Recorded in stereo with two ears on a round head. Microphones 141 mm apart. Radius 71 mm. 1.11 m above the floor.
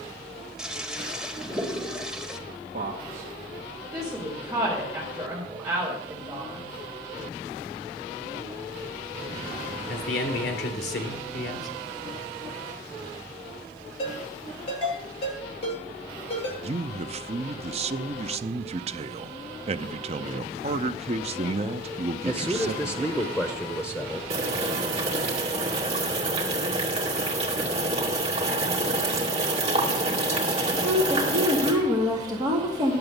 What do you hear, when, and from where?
0.6 s a toilet flushing: 5° right (ahead or behind), 1.0 m
2.5 s a man speaking: 60° right (ahead or behind), 1.3 m
3.9 s a woman speaking: 25° right (ahead or behind), 4 m
9.9 s a man speaking: 70° left (ahead or behind), 2.5 m
14.0 s a ringtone: 35° left (ahead or behind), 9 m
16.6 s a man speaking: 40° right (ahead or behind), 0.5 m
22.2 s a man speaking: 5° right (ahead or behind), 0.7 m
24.3 s boiling: 40° right (ahead or behind), 2.5 m
30.7 s a woman speaking: 25° right (ahead or behind), 2 m